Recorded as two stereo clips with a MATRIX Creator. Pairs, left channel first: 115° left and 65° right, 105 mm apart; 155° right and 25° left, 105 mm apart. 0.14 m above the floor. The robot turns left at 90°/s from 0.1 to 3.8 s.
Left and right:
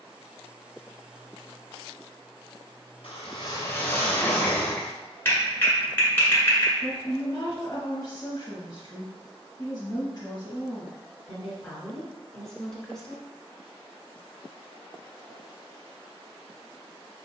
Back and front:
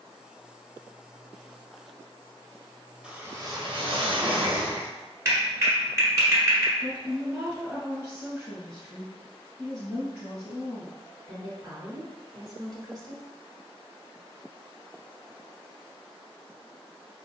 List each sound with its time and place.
3.0 s a whoosh: 105° left, 0.9 m; by 4.9 s 35° left, 0.9 m
5.2 s a clap: 55° left, 1.3 m
6.8 s a woman speaking: 80° left, 1.3 m
11.3 s a woman speaking: 35° left, 1.5 m